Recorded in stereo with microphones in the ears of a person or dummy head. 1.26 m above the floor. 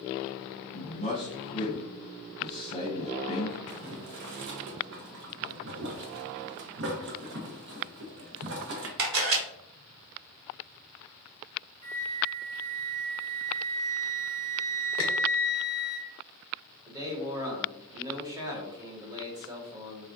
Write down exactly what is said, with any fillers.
You must quit. The sight is painful. The day wore on. No shadow came to lay itself on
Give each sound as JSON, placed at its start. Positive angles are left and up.
{"t": 0.7, "sound": "a man speaking", "side_deg": 45, "distance_m": 1.1}
{"t": 3.7, "sound": "boiling", "side_deg": -60, "distance_m": 0.7}
{"t": 9.0, "sound": "a camera shutter", "side_deg": -60, "distance_m": 0.9}
{"t": 11.8, "sound": "a flute", "side_deg": 30, "distance_m": 1.3}
{"t": 15.0, "sound": "a squeak", "side_deg": 55, "distance_m": 0.6}
{"t": 16.9, "sound": "a man speaking", "side_deg": -15, "distance_m": 1.0}